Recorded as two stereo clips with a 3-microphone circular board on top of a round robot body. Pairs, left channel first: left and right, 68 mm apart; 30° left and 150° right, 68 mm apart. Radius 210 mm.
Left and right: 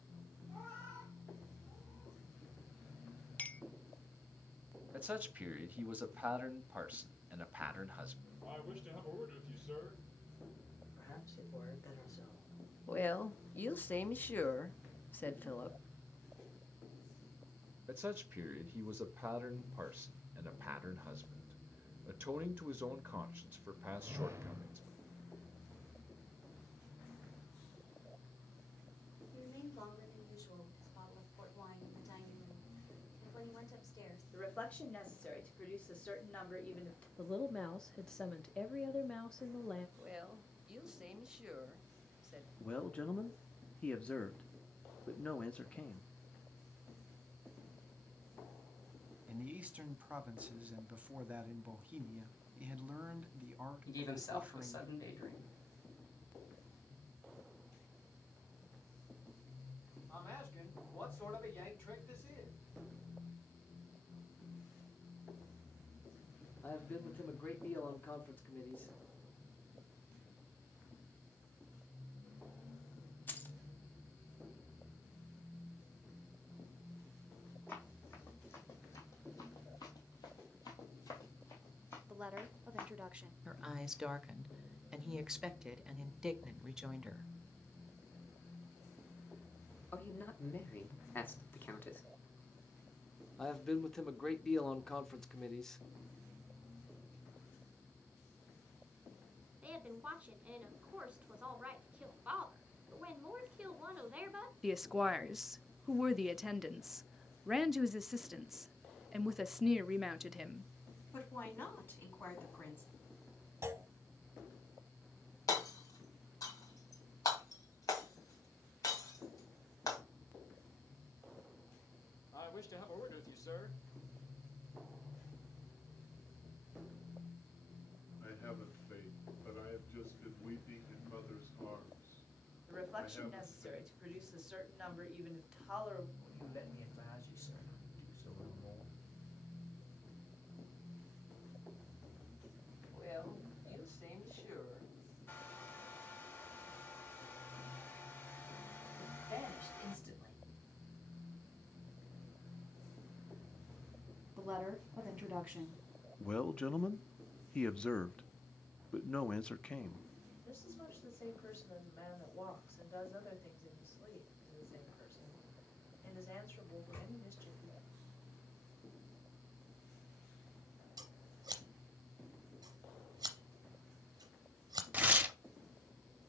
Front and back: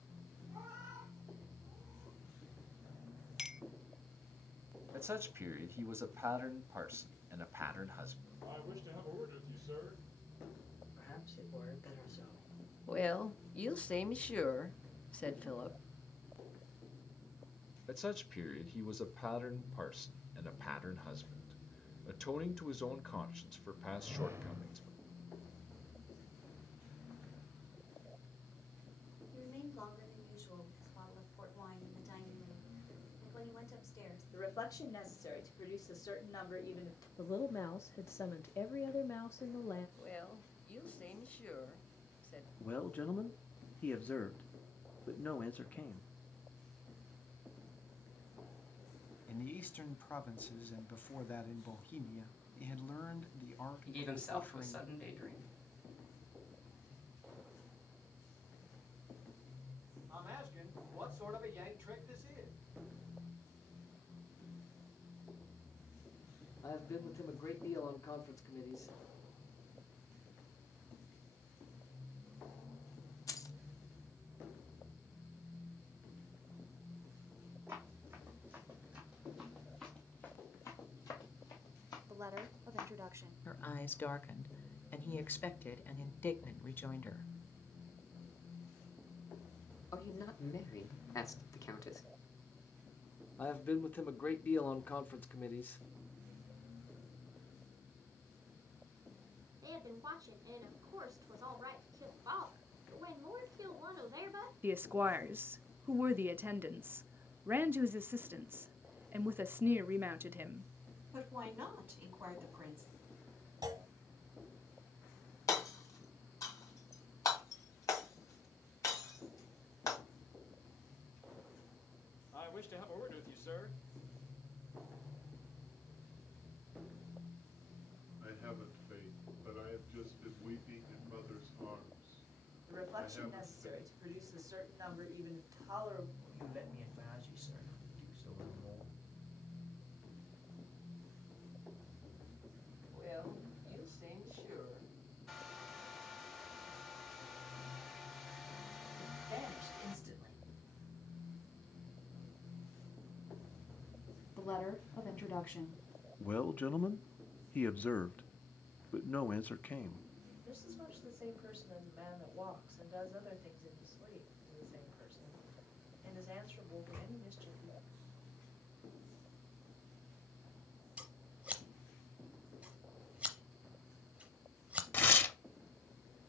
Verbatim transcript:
At such period he was a pattern parson and a pattern husband. I wish to have a word with you, sir. Perhaps it were better so. Well, you'll say, monsieur, said Philip. At such period he was a pattern parson and a pattern husband, atoning to his own conscience for past shortcomings. He remained longer than usual with his bottle of port wine in the dining room, and when he went upstairs, the reflection necessary to produce a certain number even of the little mouse had summoned every other mouse in the land. Well, you'll say, monsieur, said. Well, gentlemen, he observed, but no answer came. In the eastern provinces and before that in Bohemia, he had learned the art he gave of himself offering. A sudden daydream. I'm asking what sort of a yank trick this is. I have been with him a great deal on conference committees. The letter of introduction. Her eyes darkened, and he expected an indignant rejoinder. Are you not married? Asked the Countess. I have been with him a great deal on conference committees. They had been watching, and of course 'twas all right to kill father, but when Lord killed one o' their but the esquires, who were the attendants, ran to his assistance, and with a sneer remounted him. But why not? Inquired the prince. I wish to have a word with you, sir. I haven't faith, but I have just been weeping in mother's arms. The reflection necessary to produce a certain number even of tolerable... You let me advise you, sir, not to do so no more. Well, you'll say, monsieur. It vanished instantly. The letter of introduction. Well, gentlemen, he observed, but no answer came. Just as much the same person as a man that walks and does other things in his sleep is the same person, and is answerable for any mischief he does.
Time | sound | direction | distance
0.5 | a cat meowing | 160° left | 4 m
3.4 | a clink | 135° left | 0.5 m
4.9 | a man speaking | 145° right | 1.2 m
8.4 | a man speaking | 165° right | 3.5 m
11.0 | a man speaking | 65° left | 3 m
12.9 | a woman speaking | 80° left | 0.9 m
17.9 | a man speaking | 45° right | 0.8 m
23.9 | a whoosh | 120° right | 0.8 m
29.3 | a woman speaking | 65° left | 3 m
34.3 | a woman speaking | 25° left | 1.6 m
37.2 | a woman speaking | 15° left | 0.8 m
40.0 | a woman speaking | 20° right | 1.3 m
42.6 | a man speaking | 45° left | 1.1 m
49.3 | a man speaking | 25° right | 1.1 m
53.9 | a man speaking | 100° left | 3 m
60.1 | a man speaking | 155° left | 4 m
66.6 | a man speaking | 35° left | 2 m
73.3 | keys jangling | 35° left | 1.1 m
77.7 | running footsteps | 150° left | 2.0 m
82.1 | a woman speaking | 155° right | 1.0 m
83.5 | a woman speaking | 10° right | 1.0 m
89.9 | a man speaking | 35° left | 1.6 m
93.4 | a man speaking | 15° left | 1.2 m
99.6 | a woman speaking | 160° right | 1.9 m
104.6 | a woman speaking | 170° right | 0.8 m
111.1 | a woman speaking | 145° left | 4.5 m
113.6 | a clunk | 140° right | 0.8 m
115.5 | hammering | 65° left | 2 m
122.3 | a man speaking | 75° left | 1.6 m
128.2 | a man speaking | 145° left | 3.5 m
132.7 | a woman speaking | 170° right | 2.0 m
136.2 | a man speaking | 130° left | 3.5 m
142.9 | a woman speaking | 155° left | 4.5 m
145.3 | a hair dryer | 115° left | 1.6 m
149.0 | a woman speaking | 155° left | 4.5 m
154.4 | a woman speaking | 20° right | 1.4 m
156.2 | a man speaking | 40° left | 0.8 m
160.4 | a woman speaking | 140° left | 3.5 m
166.7 | a microwave | 150° left | 4.5 m
171.0 | scissors | 80° right | 0.5 m
174.9 | tearing paper | 25° right | 0.9 m